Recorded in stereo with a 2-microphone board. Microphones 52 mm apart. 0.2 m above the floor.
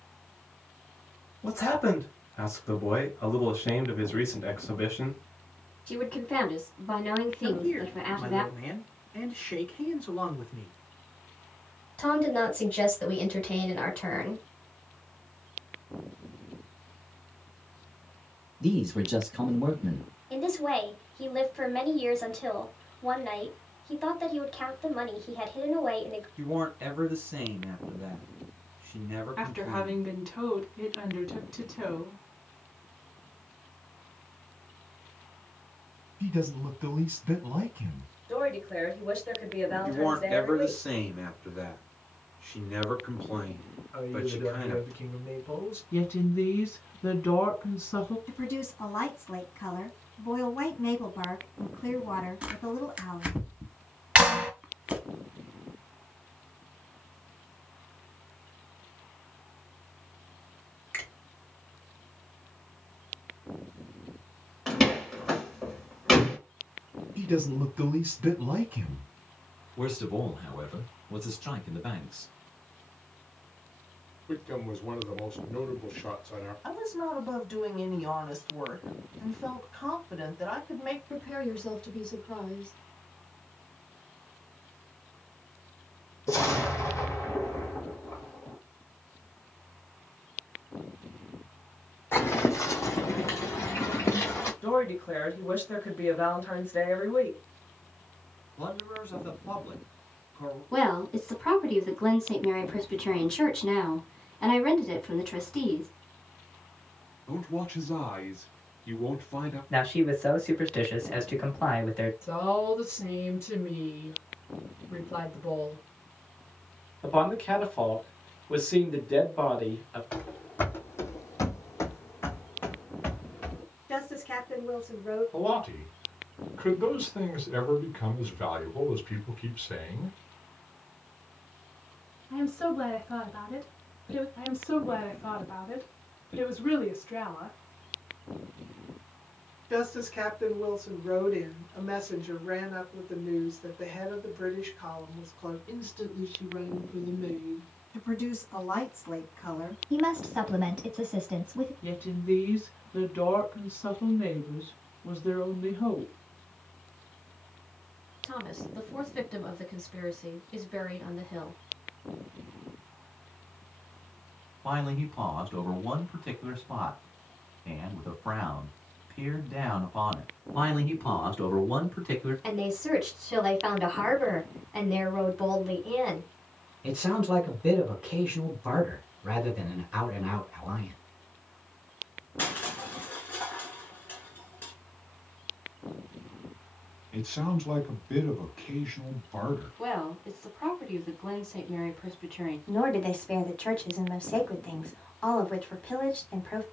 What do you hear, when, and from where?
1.4 s a man speaking: 55° left (ahead or behind), 1.9 m
5.9 s a woman speaking: 20° left (ahead or behind), 1.6 m
7.4 s a man speaking: 30° left (ahead or behind), 2 m
12.0 s a woman speaking: 25° left (ahead or behind), 1.4 m
18.6 s a man speaking: 10° right (ahead or behind), 1.0 m
20.3 s a woman speaking: 10° left (ahead or behind), 1.0 m
26.4 s a man speaking: 35° right (ahead or behind), 1.3 m
29.4 s a woman speaking: 5° left (ahead or behind), 1.5 m
36.2 s a man speaking: 35° right (ahead or behind), 1.3 m
38.3 s a woman speaking: 15° left (ahead or behind), 1.3 m
39.9 s a man speaking: 10° left (ahead or behind), 2.0 m
43.9 s a man speaking: 50° left (ahead or behind), 2 m
45.9 s a woman speaking: 45° left (ahead or behind), 2.5 m
48.3 s a woman speaking: 50° left (ahead or behind), 2 m
52.4 s tearing paper: 25° right (ahead or behind), 0.5 m
54.1 s a clap: 20° right (ahead or behind), 0.9 m
60.9 s a finger snap: 35° left (ahead or behind), 1.6 m
64.7 s a door slam: 5° left (ahead or behind), 1.3 m
67.2 s a man speaking: 35° right (ahead or behind), 1.4 m
69.8 s a man speaking: 10° left (ahead or behind), 1.4 m
74.3 s a man speaking: 10° left (ahead or behind), 1.0 m
76.6 s a woman speaking: 5° left (ahead or behind), 1.1 m
81.1 s a woman speaking: 15° left (ahead or behind), 1.1 m
86.3 s an explosion: 70° left (ahead or behind), 1.5 m
92.1 s footsteps: 45° left (ahead or behind), 0.8 m; by 94.5 s 55° left (ahead or behind), 1.5 m
94.6 s a woman speaking: 45° left (ahead or behind), 1.4 m
98.6 s a man speaking: 40° left (ahead or behind), 1.6 m
100.7 s a woman speaking: 10° left (ahead or behind), 1.6 m
107.3 s a man speaking: 45° left (ahead or behind), 1.6 m
109.7 s a man speaking: 15° left (ahead or behind), 1.6 m
112.2 s a woman speaking: 55° left (ahead or behind), 2 m
117.0 s a man speaking: 20° left (ahead or behind), 1.1 m
120.1 s running footsteps: 20° left (ahead or behind), 0.8 m; by 123.6 s 30° left (ahead or behind), 1.5 m
123.9 s a woman speaking: 25° left (ahead or behind), 1.6 m
125.3 s a man speaking: 25° left (ahead or behind), 1.5 m
132.3 s a woman speaking: 15° left (ahead or behind), 2.0 m
134.4 s a woman speaking: 40° left (ahead or behind), 1.7 m
139.7 s a woman speaking: 5° right (ahead or behind), 1.4 m
145.7 s a woman speaking: 25° left (ahead or behind), 1.4 m
147.9 s a woman speaking: 50° left (ahead or behind), 1.6 m
149.9 s a woman speaking: 10° right (ahead or behind), 1.0 m
151.8 s a woman speaking: 45° left (ahead or behind), 1.6 m
158.2 s a woman speaking: 15° left (ahead or behind), 1.5 m
164.6 s a man speaking: 5° left (ahead or behind), 1.1 m
170.6 s a man speaking: 30° left (ahead or behind), 1.8 m
172.4 s a woman speaking: 5° right (ahead or behind), 1.3 m
176.8 s a man speaking: 15° right (ahead or behind), 1.2 m
182.4 s crushing: 35° left (ahead or behind), 0.9 m
187.1 s a man speaking: 5° left (ahead or behind), 1.0 m
189.8 s a woman speaking: 10° left (ahead or behind), 1.1 m
192.7 s a woman speaking: 20° left (ahead or behind), 1.1 m